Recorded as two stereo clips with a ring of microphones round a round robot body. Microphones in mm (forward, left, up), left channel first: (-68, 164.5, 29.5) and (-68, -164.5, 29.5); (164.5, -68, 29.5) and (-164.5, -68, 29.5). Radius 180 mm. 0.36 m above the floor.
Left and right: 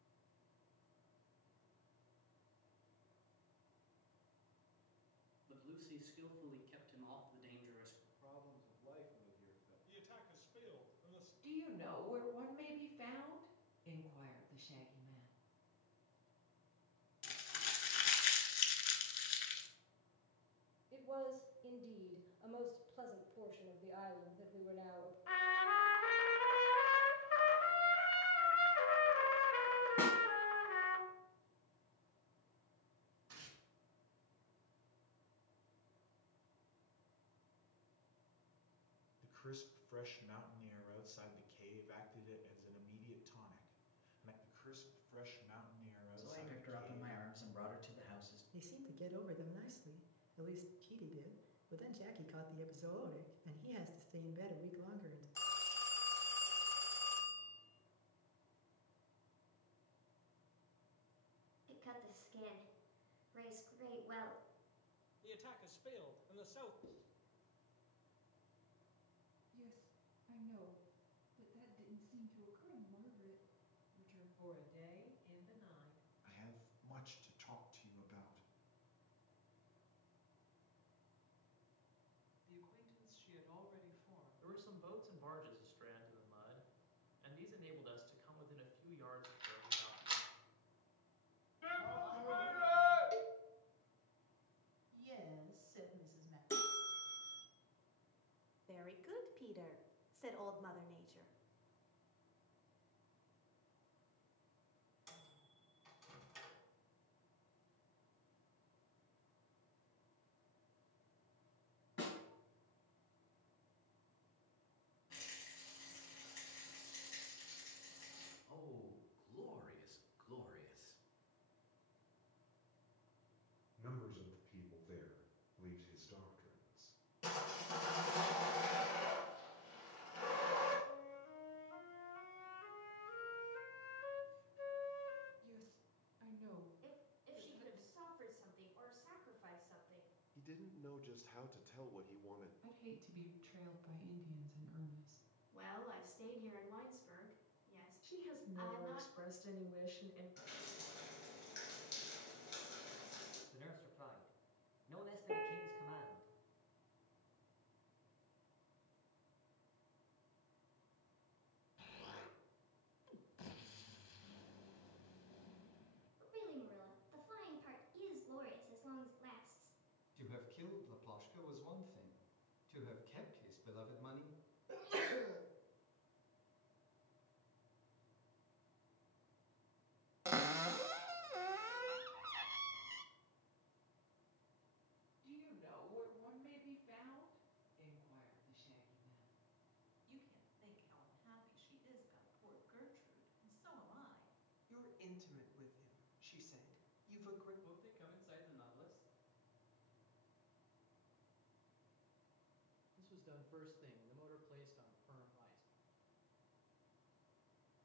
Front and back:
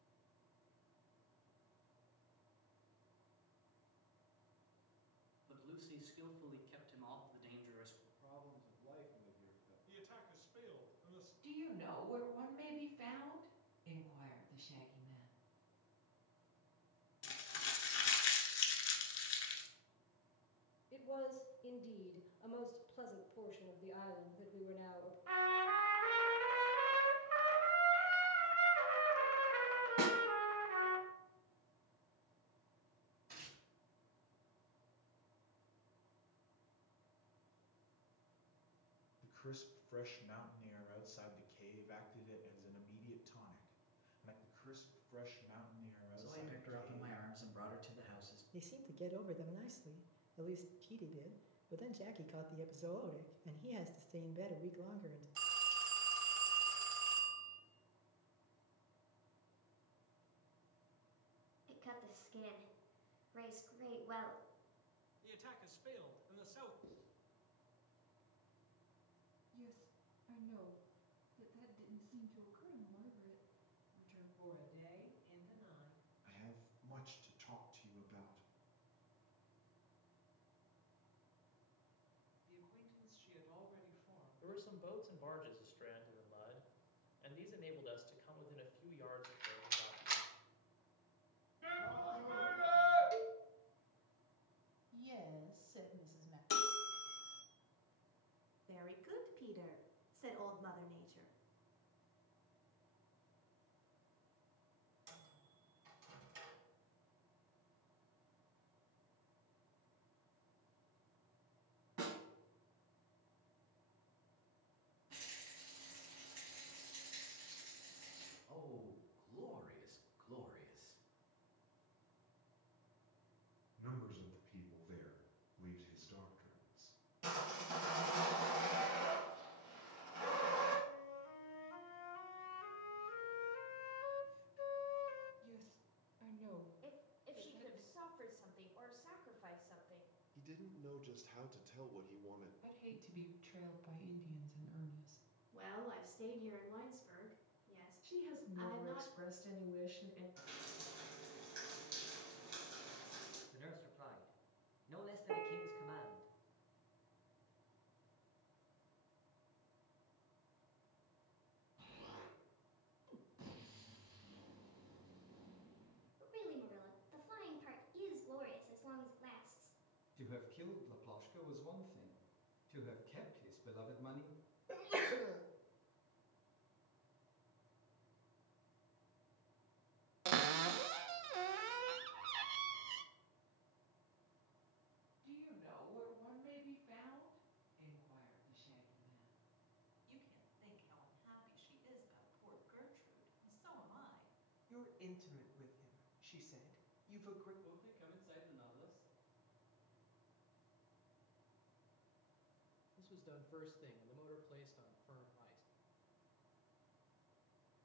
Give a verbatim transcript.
But Lucy skillfully kept him off the dangerous problems of life with your foot. The attack has failed, unless... Do you know where one may be found? Inquired the Shaggy Man. It was, indeed, a most pleasant portion of the island that we were now approaching. The crisp, fresh mountain air outside the cave acted as an immediate tonic. Like the crisp, fresh mountain air outside so I picked her up in my arms and brought her to the houses. They seemed to get over them nicely. At least Petey did. But then Jackie caught the epizootic, and he has to stay in bed a week longer. And it cut the skin, raised great welt. The attack has failed, and the south... Yes, I know, but that didn't seem to occur to Margaret. Return for a day and a night. I have much to talk to you about. The acquaintance she had already formed. There were some boats and barges astrand in the mud, and these enabled us to come within a few yards of her without... Yes, said Missus Mac. Very good, Peter, said Old Mother Nature. Oh, glorious, glorious. Numbers of the people there believed his doctrines. Yes, I know. If, if she could have suffered something or sacrificed something. He didn't know just how to tell what he wanted. I'd hate to be trailed by Indians in earnest. Well, I've stayed here in Winesburg. Yes. She has never not... expressed any wish in any... The nurse replied, no less than a king's command. But really, Marilla, the flying part is glorious as long as it lasts. To have killed Laploshka was one thing. To have kept his beloved money... inquired the Shaggy Man. You can't think how unhappy she is about poor Gertrude, and so am I. You're intimate with him, she said. You've agreed. Won't they come inside the Nautilus? This was done first thing, and the motor placed on firm ice.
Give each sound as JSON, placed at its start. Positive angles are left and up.
{"t": 5.5, "sound": "a man speaking", "azimuth_deg": -150, "distance_m": 2.5}
{"t": 8.0, "sound": "a man speaking", "azimuth_deg": 125, "distance_m": 3.0}
{"t": 9.9, "sound": "a man speaking", "azimuth_deg": 155, "distance_m": 2.0}
{"t": 11.4, "sound": "a woman speaking", "azimuth_deg": 155, "distance_m": 1.9}
{"t": 17.2, "sound": "crumpling", "azimuth_deg": 55, "distance_m": 0.9}
{"t": 20.9, "sound": "a woman speaking", "azimuth_deg": -45, "distance_m": 1.4}
{"t": 25.3, "sound": "a trumpet", "azimuth_deg": 135, "distance_m": 1.0}
{"t": 30.0, "sound": "a snare drum", "azimuth_deg": 175, "distance_m": 2.0}
{"t": 33.3, "sound": "tearing paper", "azimuth_deg": -125, "distance_m": 1.8}
{"t": 39.2, "sound": "a man speaking", "azimuth_deg": 55, "distance_m": 1.2}
{"t": 44.4, "sound": "a man speaking", "azimuth_deg": 100, "distance_m": 2.0}
{"t": 46.2, "sound": "a man speaking", "azimuth_deg": 140, "distance_m": 2.0}
{"t": 48.5, "sound": "a man speaking", "azimuth_deg": -115, "distance_m": 1.1}
{"t": 55.4, "sound": "a phone ringing", "azimuth_deg": 170, "distance_m": 1.5}
{"t": 61.7, "sound": "a woman speaking", "azimuth_deg": -140, "distance_m": 1.7}
{"t": 65.2, "sound": "a man speaking", "azimuth_deg": 155, "distance_m": 1.1}
{"t": 66.8, "sound": "writing", "azimuth_deg": 140, "distance_m": 4.0}
{"t": 69.5, "sound": "a woman speaking", "azimuth_deg": -150, "distance_m": 2.0}
{"t": 74.4, "sound": "a woman speaking", "azimuth_deg": 105, "distance_m": 3.0}
{"t": 76.2, "sound": "a man speaking", "azimuth_deg": 125, "distance_m": 2.0}
{"t": 82.5, "sound": "a woman speaking", "azimuth_deg": 105, "distance_m": 2.5}
{"t": 84.4, "sound": "a man speaking", "azimuth_deg": -60, "distance_m": 1.3}
{"t": 89.2, "sound": "a rattle", "azimuth_deg": -150, "distance_m": 1.4}
{"t": 91.6, "sound": "a shout", "azimuth_deg": 120, "distance_m": 2.5}
{"t": 93.1, "sound": "a cowbell", "azimuth_deg": -155, "distance_m": 1.3}
{"t": 94.9, "sound": "a woman speaking", "azimuth_deg": -105, "distance_m": 1.9}
{"t": 96.5, "sound": "a bell", "azimuth_deg": 10, "distance_m": 0.7}
{"t": 98.7, "sound": "a woman speaking", "azimuth_deg": 180, "distance_m": 1.5}
{"t": 105.1, "sound": "a microwave", "azimuth_deg": 180, "distance_m": 2.5}
{"t": 112.0, "sound": "a snare drum", "azimuth_deg": 145, "distance_m": 3.0}
{"t": 115.1, "sound": "a rattle", "azimuth_deg": 135, "distance_m": 3.5}
{"t": 118.5, "sound": "a man speaking", "azimuth_deg": 105, "distance_m": 1.9}
{"t": 123.8, "sound": "a man speaking", "azimuth_deg": 170, "distance_m": 1.7}
{"t": 127.2, "sound": "sawing", "azimuth_deg": 135, "distance_m": 3.5}
{"t": 130.9, "sound": "a flute", "azimuth_deg": 30, "distance_m": 0.6}
{"t": 135.4, "sound": "a woman speaking", "azimuth_deg": -115, "distance_m": 1.5}
{"t": 136.8, "sound": "a woman speaking", "azimuth_deg": -105, "distance_m": 1.5}
{"t": 140.3, "sound": "a man speaking", "azimuth_deg": 165, "distance_m": 0.8}
{"t": 142.6, "sound": "a woman speaking", "azimuth_deg": -115, "distance_m": 2.0}
{"t": 145.5, "sound": "a woman speaking", "azimuth_deg": 125, "distance_m": 3.5}
{"t": 148.0, "sound": "a woman speaking", "azimuth_deg": 110, "distance_m": 4.0}
{"t": 150.4, "sound": "dripping", "azimuth_deg": 150, "distance_m": 4.5}
{"t": 153.5, "sound": "a man speaking", "azimuth_deg": 175, "distance_m": 3.0}
{"t": 155.3, "sound": "a piano", "azimuth_deg": -160, "distance_m": 1.3}
{"t": 161.8, "sound": "an explosion", "azimuth_deg": 100, "distance_m": 1.0}
{"t": 166.2, "sound": "a woman speaking", "azimuth_deg": -120, "distance_m": 1.8}
{"t": 170.2, "sound": "a man speaking", "azimuth_deg": 100, "distance_m": 3.0}
{"t": 174.7, "sound": "a sneeze", "azimuth_deg": -95, "distance_m": 1.9}
{"t": 180.2, "sound": "a cupboard door", "azimuth_deg": -175, "distance_m": 0.5}
{"t": 185.2, "sound": "a woman speaking", "azimuth_deg": 145, "distance_m": 4.0}
{"t": 190.1, "sound": "a woman speaking", "azimuth_deg": -135, "distance_m": 2.5}
{"t": 194.7, "sound": "a woman speaking", "azimuth_deg": 95, "distance_m": 1.8}
{"t": 197.6, "sound": "a man speaking", "azimuth_deg": 115, "distance_m": 1.7}
{"t": 203.0, "sound": "a man speaking", "azimuth_deg": -60, "distance_m": 0.9}